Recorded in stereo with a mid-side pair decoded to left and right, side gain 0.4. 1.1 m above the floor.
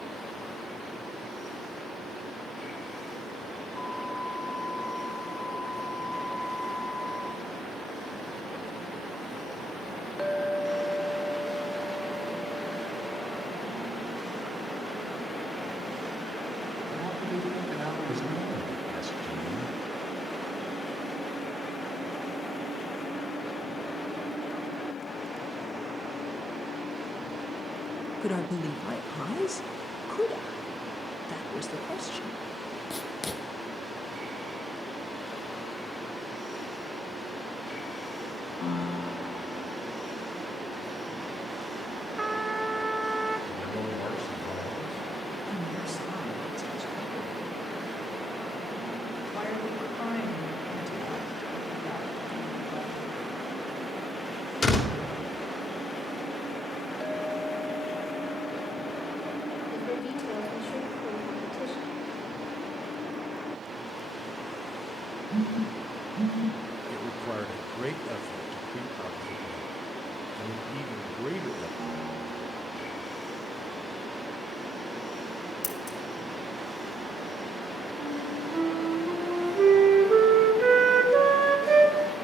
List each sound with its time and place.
3.7 s a flute: 30° left, 1.5 m
10.2 s a clink: 5° left, 0.9 m
16.9 s a man speaking: 25° right, 3 m
28.2 s a woman speaking: 20° left, 0.8 m
32.9 s writing: 25° left, 1.2 m
38.6 s a piano: 65° left, 5.5 m
42.2 s a trumpet: 20° right, 1.4 m
43.5 s a man speaking: 50° left, 5 m
45.5 s a man speaking: 5° right, 2 m
49.3 s a woman speaking: 35° left, 4 m
54.6 s a door slam: 35° left, 3.5 m
57.0 s a clink: 10° left, 1.0 m
59.7 s a woman speaking: 40° left, 3.5 m
65.3 s a phone buzzing: 40° right, 2.5 m
66.9 s a man speaking: 5° right, 0.9 m
71.8 s a piano: 45° right, 1.7 m
75.6 s scissors: 50° left, 1.8 m
78.0 s a flute: 50° right, 3.5 m